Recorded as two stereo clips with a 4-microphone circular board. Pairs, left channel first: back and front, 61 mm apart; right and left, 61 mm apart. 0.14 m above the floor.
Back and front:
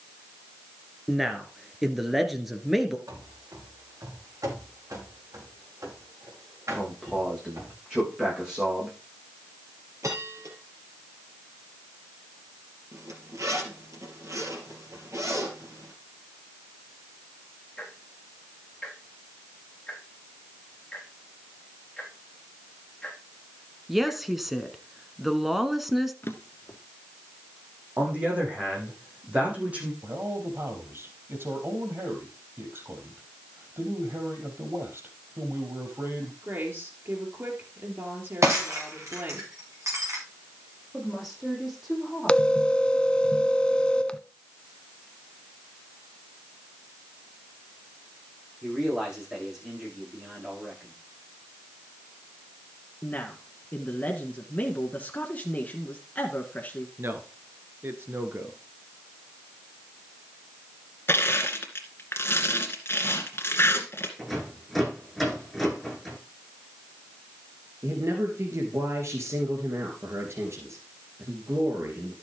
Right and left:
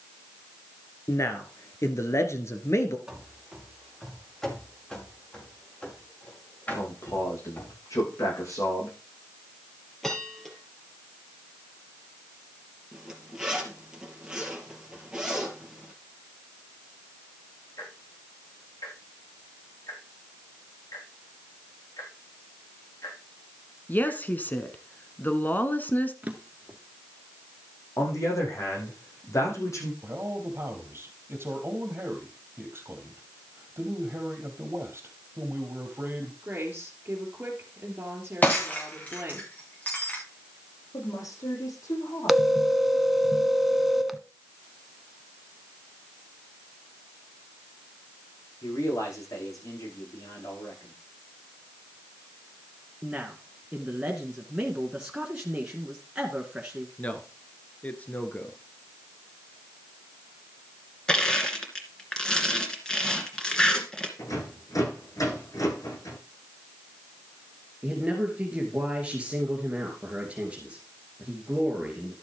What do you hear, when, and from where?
1.1 s a man speaking: 85° right, 1.9 m
3.1 s running footsteps: 10° left, 4 m; by 7.7 s 35° right, 6.5 m
6.7 s a man speaking: 75° right, 7.5 m
10.0 s a bell: 5° right, 3 m
12.9 s a zipper: 10° left, 3 m
17.8 s ticking: 95° right, 4 m
23.9 s a woman speaking: 80° right, 1.2 m
26.2 s a drawer: 150° left, 1.3 m
28.0 s a man speaking: 60° right, 6.5 m
30.0 s a man speaking: 45° left, 3.5 m
36.4 s a woman speaking: 35° left, 3 m
38.4 s breaking glass: 30° right, 5 m
40.9 s a woman speaking: 85° right, 6 m
42.3 s a phone ringing: 165° left, 0.8 m
48.6 s a man speaking: 75° right, 9.5 m
53.0 s a man speaking: 150° left, 1.4 m
57.0 s a man speaking: 35° right, 1.7 m
61.1 s crushing: 165° right, 2.5 m
64.2 s a rattle: 90° right, 8.5 m
67.8 s a man speaking: 20° left, 2.5 m